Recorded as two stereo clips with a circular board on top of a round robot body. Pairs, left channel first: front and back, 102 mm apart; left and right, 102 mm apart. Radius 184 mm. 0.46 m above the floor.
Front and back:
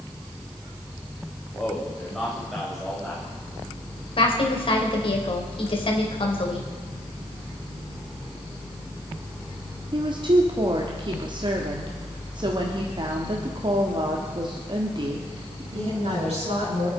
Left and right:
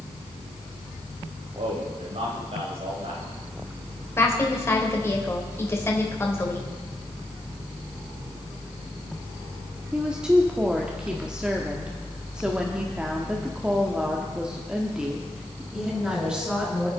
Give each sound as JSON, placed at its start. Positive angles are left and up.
{"t": 1.6, "sound": "a man speaking", "azimuth_deg": -85, "distance_m": 3.0}
{"t": 4.2, "sound": "a woman speaking", "azimuth_deg": 25, "distance_m": 3.5}
{"t": 9.9, "sound": "a woman speaking", "azimuth_deg": -170, "distance_m": 1.7}
{"t": 15.7, "sound": "a woman speaking", "azimuth_deg": -170, "distance_m": 6.5}